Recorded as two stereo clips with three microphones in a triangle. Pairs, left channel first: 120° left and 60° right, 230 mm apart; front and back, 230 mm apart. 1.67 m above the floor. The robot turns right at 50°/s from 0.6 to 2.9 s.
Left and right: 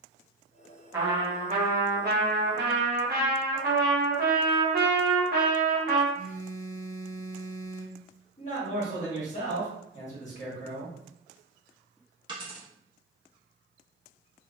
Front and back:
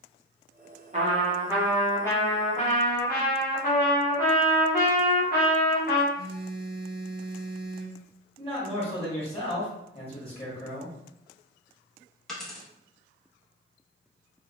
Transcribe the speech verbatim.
Not more so than yourself, answered the Scarecrow.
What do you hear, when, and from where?
0.9 s a trumpet: 130° right, 1.0 m; by 6.0 s 35° right, 1.0 m
6.1 s a phone buzzing: 45° left, 1.8 m
8.4 s a man speaking: 65° left, 1.5 m
12.3 s a dropped coin: 85° right, 1.0 m